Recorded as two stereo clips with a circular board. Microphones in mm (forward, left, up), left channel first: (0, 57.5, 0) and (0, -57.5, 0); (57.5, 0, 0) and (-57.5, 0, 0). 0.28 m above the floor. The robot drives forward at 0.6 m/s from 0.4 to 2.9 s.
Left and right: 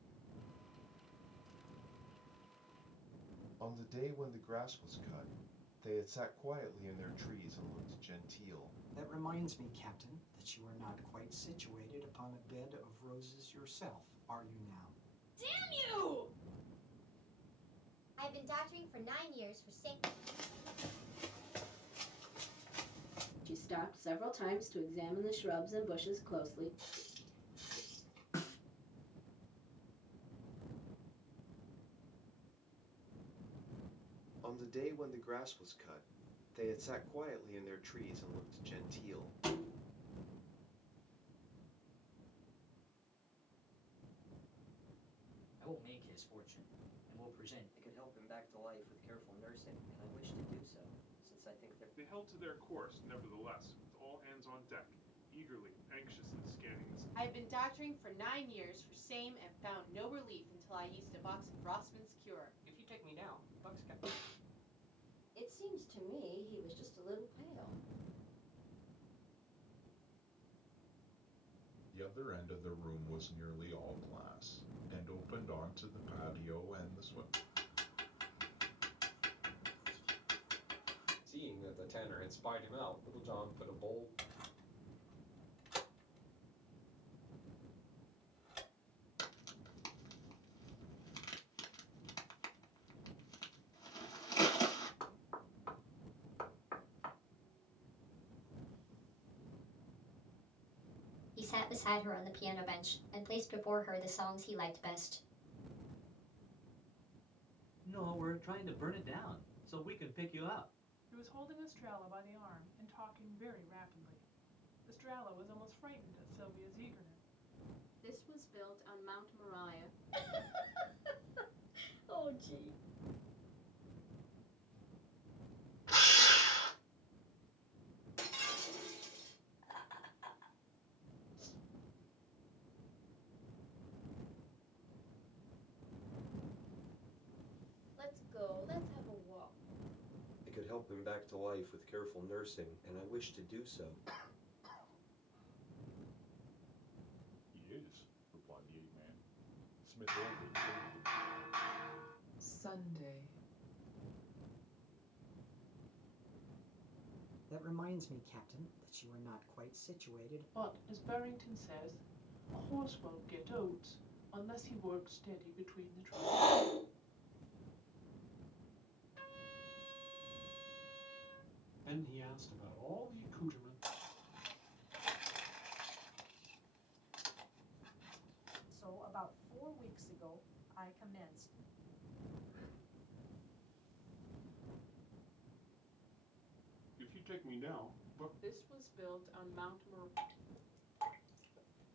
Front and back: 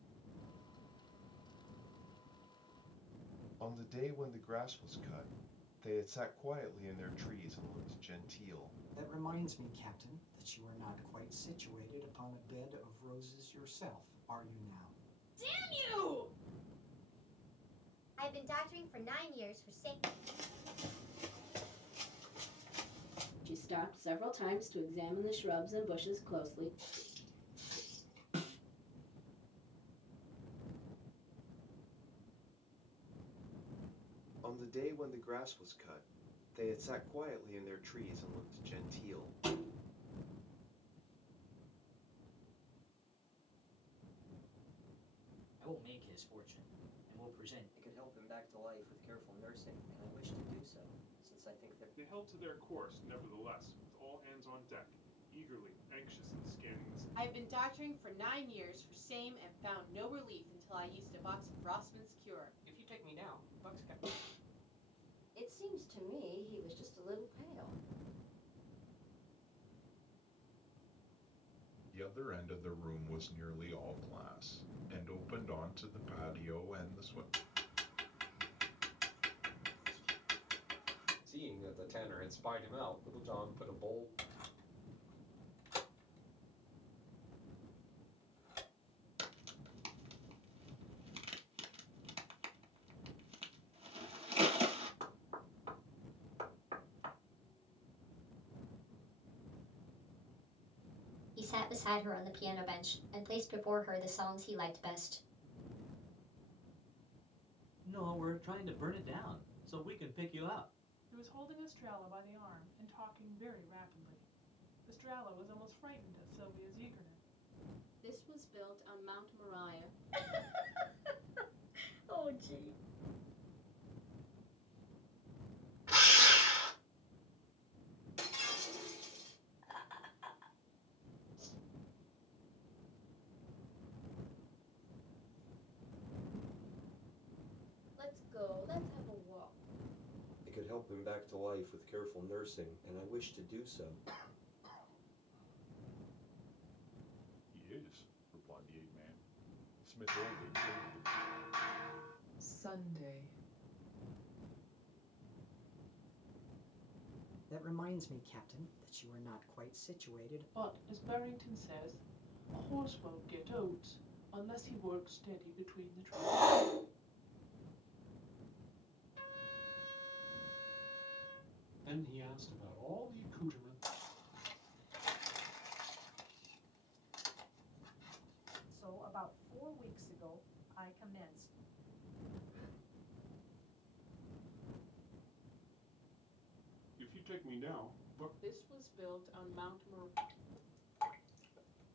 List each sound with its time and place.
3.6 s a man speaking: 100° right, 1.0 m
8.9 s a man speaking: 175° right, 2.5 m
15.4 s a shout: 160° left, 1.9 m
18.2 s a woman speaking: 55° right, 1.1 m
20.0 s running footsteps: 175° left, 0.6 m; by 23.3 s 165° left, 2.5 m
23.4 s a woman speaking: 165° left, 3 m
26.8 s a running tap: 175° right, 2.5 m
28.3 s a snare drum: 155° left, 0.7 m
34.4 s a man speaking: 165° right, 1.0 m
39.4 s a thud: 175° right, 3 m
45.6 s a man speaking: 150° left, 1.8 m
47.8 s a man speaking: 150° left, 1.2 m
52.0 s a man speaking: 165° right, 2.5 m
57.1 s a woman speaking: 160° left, 1.7 m
62.6 s a man speaking: 160° right, 1.5 m
64.0 s a snare drum: 170° left, 2 m
65.3 s a woman speaking: 160° left, 1.8 m
71.9 s a man speaking: 85° left, 1.6 m
77.3 s ticking: 95° left, 1.8 m
81.3 s a man speaking: 140° left, 1.5 m
84.2 s a camera shutter: 170° right, 1.6 m
89.2 s a crack: 145° left, 0.7 m
95.0 s knocking: 175° left, 2.5 m
101.4 s a woman speaking: 150° left, 1.6 m
107.8 s a man speaking: 155° left, 2.5 m
111.1 s a woman speaking: 155° right, 1.8 m
118.0 s a woman speaking: 160° left, 2.5 m
120.1 s a giggle: 115° left, 0.9 m
125.9 s a drill: 130° left, 1.4 m
128.2 s breaking glass: 160° left, 2.5 m
129.6 s laughter: 125° left, 1.7 m
131.4 s a whoosh: 175° left, 1.9 m
138.0 s a woman speaking: 165° right, 1.6 m
140.5 s a man speaking: 170° left, 1.9 m
144.1 s a cough: straight behind, 1.3 m
147.5 s a man speaking: 100° right, 1.0 m
150.1 s hammering: 160° right, 1.5 m
152.4 s a woman speaking: 150° left, 1.2 m
157.5 s a man speaking: 45° right, 1.0 m
160.5 s a woman speaking: 165° left, 2.5 m
166.1 s a whoosh: 120° left, 0.8 m
169.2 s a trumpet: 170° left, 3 m
171.8 s a man speaking: 145° left, 2.0 m
173.8 s knocking: 20° right, 0.6 m
178.7 s a woman speaking: 175° right, 2.5 m
182.5 s breathing: 155° left, 1.5 m
187.0 s a man speaking: 165° right, 1.9 m
188.4 s a woman speaking: 165° left, 2 m
190.2 s dripping: 55° right, 1.6 m